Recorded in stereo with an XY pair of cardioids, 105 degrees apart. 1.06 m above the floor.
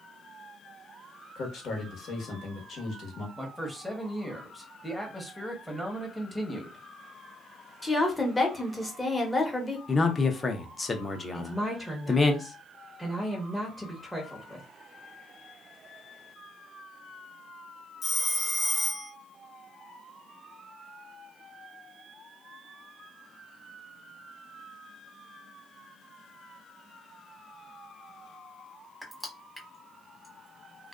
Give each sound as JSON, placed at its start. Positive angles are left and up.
{"t": 1.4, "sound": "a man speaking", "azimuth_deg": 60, "distance_m": 1.1}
{"t": 3.4, "sound": "a man speaking", "azimuth_deg": 0, "distance_m": 0.9}
{"t": 7.8, "sound": "a woman speaking", "azimuth_deg": 15, "distance_m": 1.0}
{"t": 9.9, "sound": "a man speaking", "azimuth_deg": 25, "distance_m": 0.6}
{"t": 11.3, "sound": "a woman speaking", "azimuth_deg": 0, "distance_m": 0.8}
{"t": 18.0, "sound": "a phone ringing", "azimuth_deg": 30, "distance_m": 1.1}
{"t": 29.0, "sound": "crushing", "azimuth_deg": -5, "distance_m": 1.0}